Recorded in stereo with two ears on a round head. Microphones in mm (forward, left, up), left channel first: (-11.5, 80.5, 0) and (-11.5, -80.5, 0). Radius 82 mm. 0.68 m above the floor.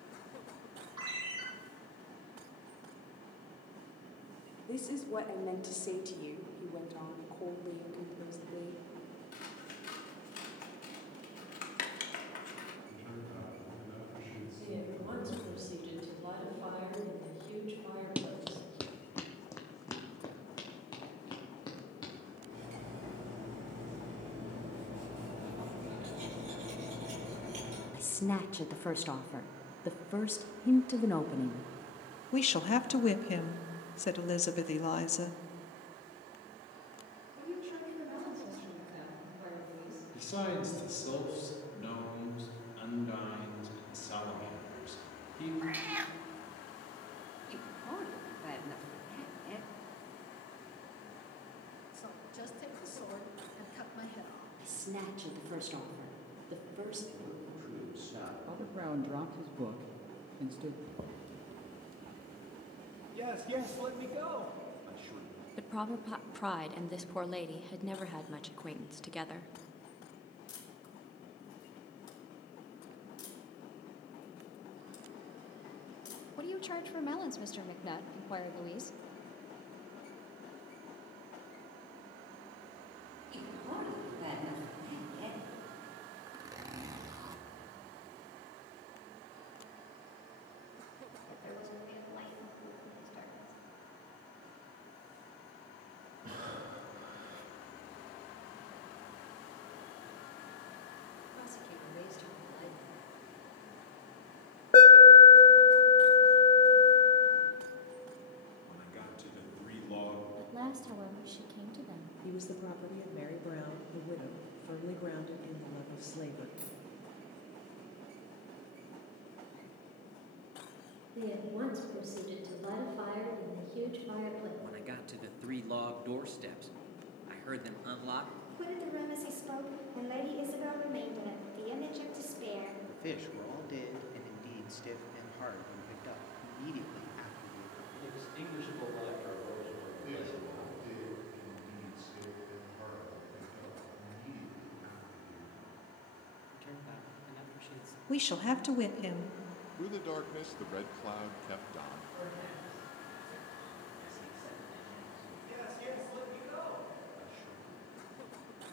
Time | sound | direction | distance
1.0 | a ringtone | 30° right (ahead or behind) | 6 m
4.7 | a woman speaking | 25° left (ahead or behind) | 1.1 m
9.3 | scissors | 50° left (ahead or behind) | 1.3 m
12.9 | a man speaking | 70° right (ahead or behind) | 6 m
14.6 | a woman speaking | 35° right (ahead or behind) | 4.5 m
18.2 | running footsteps | 10° right (ahead or behind) | 0.8 m
22.5 | cutlery clinking | 45° right (ahead or behind) | 6 m
27.9 | a woman speaking | 10° left (ahead or behind) | 0.5 m
32.3 | a woman speaking | 40° left (ahead or behind) | 0.6 m
37.4 | a woman speaking | 45° right (ahead or behind) | 5 m
40.1 | a man speaking | 40° left (ahead or behind) | 3.5 m
45.6 | a cat meowing | 10° right (ahead or behind) | 0.6 m
47.5 | a man speaking | 5° left (ahead or behind) | 1.5 m
51.9 | a woman speaking | 50° left (ahead or behind) | 1.7 m
54.6 | a woman speaking | 45° right (ahead or behind) | 1.5 m
57.1 | a man speaking | 35° right (ahead or behind) | 3 m
58.5 | a man speaking | 30° right (ahead or behind) | 0.6 m
60.9 | footsteps | 30° right (ahead or behind) | 1.6 m
63.1 | a man speaking | 30° right (ahead or behind) | 0.8 m
65.6 | a woman speaking | centre (ahead or behind) | 0.6 m
70.5 | a camera shutter | 25° left (ahead or behind) | 3 m
76.4 | a woman speaking | 25° left (ahead or behind) | 0.6 m
83.3 | a man speaking | 35° right (ahead or behind) | 4 m
86.3 | a zipper | 20° right (ahead or behind) | 0.8 m
91.3 | a woman speaking | 55° left (ahead or behind) | 6.5 m
96.2 | breathing | 50° right (ahead or behind) | 2.0 m
101.3 | a woman speaking | 70° left (ahead or behind) | 3 m
104.7 | an alarm | 45° left (ahead or behind) | 1.5 m
108.6 | a man speaking | 50° left (ahead or behind) | 3.5 m
110.4 | a woman speaking | 25° right (ahead or behind) | 0.9 m
112.2 | a woman speaking | 45° left (ahead or behind) | 0.8 m
116.6 | a dropped coin | 5° right (ahead or behind) | 2 m
121.2 | a woman speaking | 60° right (ahead or behind) | 2 m
124.6 | a man speaking | 50° right (ahead or behind) | 0.8 m
128.4 | a woman speaking | 30° right (ahead or behind) | 2 m
132.9 | a man speaking | 50° left (ahead or behind) | 1.1 m
137.9 | a man speaking | 10° left (ahead or behind) | 5.5 m
139.9 | a man speaking | 50° right (ahead or behind) | 4.5 m
146.5 | a man speaking | 55° left (ahead or behind) | 1.9 m
148.1 | a woman speaking | 40° left (ahead or behind) | 0.8 m
149.8 | a man speaking | 30° left (ahead or behind) | 0.5 m
152.1 | a man speaking | 35° right (ahead or behind) | 3 m
155.5 | a man speaking | 85° right | 5.5 m